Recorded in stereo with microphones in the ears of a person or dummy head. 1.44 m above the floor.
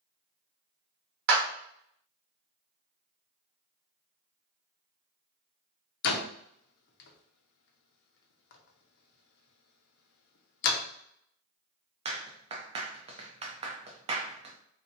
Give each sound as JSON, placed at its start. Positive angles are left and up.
{"t": 1.3, "sound": "a clap", "side_deg": -60, "distance_m": 1.0}
{"t": 6.0, "sound": "a door slam", "side_deg": 60, "distance_m": 0.6}
{"t": 12.1, "sound": "a clap", "side_deg": -30, "distance_m": 0.6}